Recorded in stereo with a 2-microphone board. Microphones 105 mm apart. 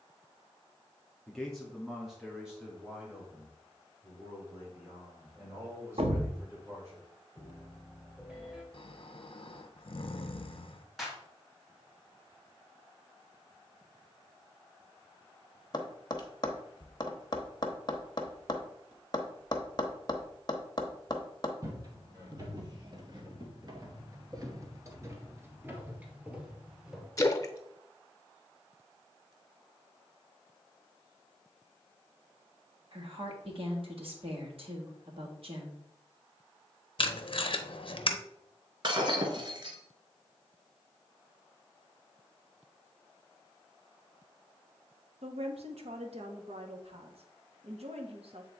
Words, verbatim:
The gates of the monastery stood wide open. The world lay beyond, and all was ready for departure. Her heart began to despair, too, about Jem. So Remsen trotted down the bridle path, enjoying himself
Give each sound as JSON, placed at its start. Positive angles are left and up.
{"t": 1.3, "sound": "a man speaking", "side_deg": 5, "distance_m": 2.0}
{"t": 6.0, "sound": "a thud", "side_deg": -70, "distance_m": 0.7}
{"t": 7.4, "sound": "a piano", "side_deg": -5, "distance_m": 1.2}
{"t": 8.7, "sound": "snoring", "side_deg": 55, "distance_m": 0.5}
{"t": 11.0, "sound": "a clap", "side_deg": 0, "distance_m": 1.7}
{"t": 15.7, "sound": "tapping", "side_deg": 40, "distance_m": 0.8}
{"t": 21.6, "sound": "footsteps", "side_deg": -35, "distance_m": 1.9}
{"t": 27.2, "sound": "a splash", "side_deg": 30, "distance_m": 0.7}
{"t": 32.9, "sound": "a woman speaking", "side_deg": -60, "distance_m": 1.5}
{"t": 37.0, "sound": "tape being pulled", "side_deg": 55, "distance_m": 0.6}
{"t": 38.8, "sound": "breaking glass", "side_deg": -45, "distance_m": 1.3}
{"t": 45.2, "sound": "a woman speaking", "side_deg": -70, "distance_m": 1.1}